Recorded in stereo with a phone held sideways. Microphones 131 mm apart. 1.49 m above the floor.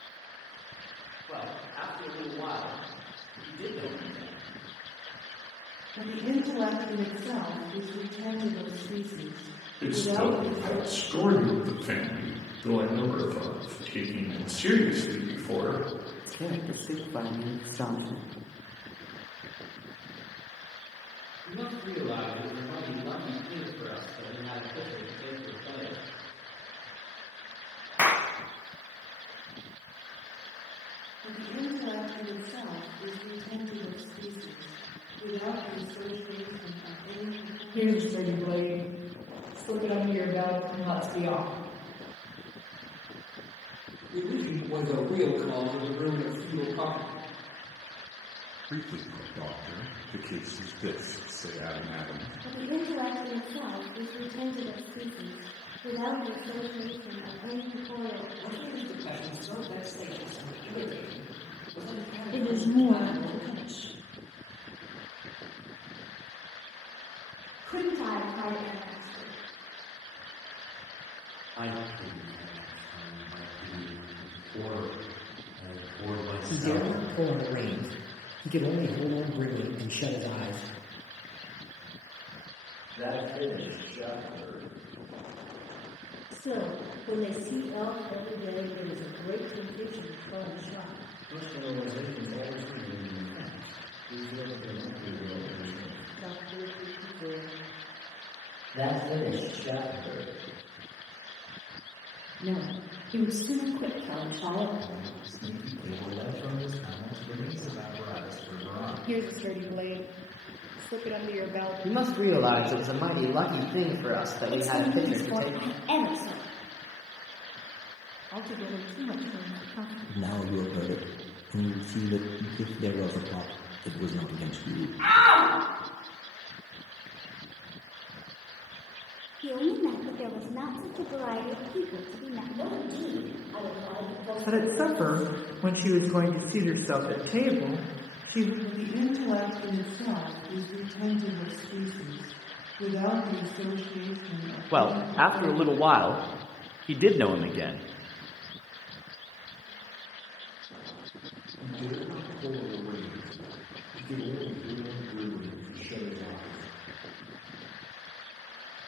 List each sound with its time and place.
1.3 s a man speaking: 15° left (ahead or behind), 3 m
6.0 s a woman speaking: 80° right, 1.8 m
9.8 s a man speaking: centre (ahead or behind), 2.5 m
16.2 s a man speaking: 15° left (ahead or behind), 1.0 m
21.4 s a man speaking: 35° left (ahead or behind), 4 m
28.0 s a clap: 10° right (ahead or behind), 0.7 m
31.2 s a woman speaking: 75° left (ahead or behind), 1.5 m
37.7 s a woman speaking: 45° left (ahead or behind), 3 m
44.1 s a man speaking: 45° right (ahead or behind), 2.5 m
48.7 s a man speaking: 20° right (ahead or behind), 0.8 m
52.4 s a woman speaking: 35° right (ahead or behind), 0.9 m
58.4 s a man speaking: 50° left (ahead or behind), 3 m
62.3 s a woman speaking: 45° left (ahead or behind), 0.9 m
67.7 s a woman speaking: 25° right (ahead or behind), 1.8 m
71.6 s a man speaking: 65° right (ahead or behind), 2.5 m
76.5 s a man speaking: 85° left, 0.9 m
83.0 s a man speaking: 15° right (ahead or behind), 3 m
86.3 s a woman speaking: 60° left (ahead or behind), 1.0 m
91.3 s a man speaking: 75° right (ahead or behind), 2.5 m
96.2 s a woman speaking: 10° right (ahead or behind), 1.0 m
98.7 s a man speaking: 65° right (ahead or behind), 2 m
102.4 s a woman speaking: 65° right (ahead or behind), 2 m
104.8 s a man speaking: 30° right (ahead or behind), 2 m
109.1 s a woman speaking: 80° right, 0.7 m
111.8 s a man speaking: 25° right (ahead or behind), 1.0 m
114.5 s a woman speaking: 55° left (ahead or behind), 1.0 m
118.3 s a woman speaking: 10° right (ahead or behind), 1.3 m
120.1 s a man speaking: 50° left (ahead or behind), 0.6 m
125.0 s a shout: 55° right (ahead or behind), 4 m
129.4 s a woman speaking: 5° left (ahead or behind), 0.7 m
132.5 s a woman speaking: 40° right (ahead or behind), 3.5 m
134.5 s a woman speaking: 15° right (ahead or behind), 0.9 m
138.6 s a woman speaking: 75° left (ahead or behind), 2.0 m
144.7 s a man speaking: 10° right (ahead or behind), 0.6 m
151.6 s a man speaking: 85° right, 2.5 m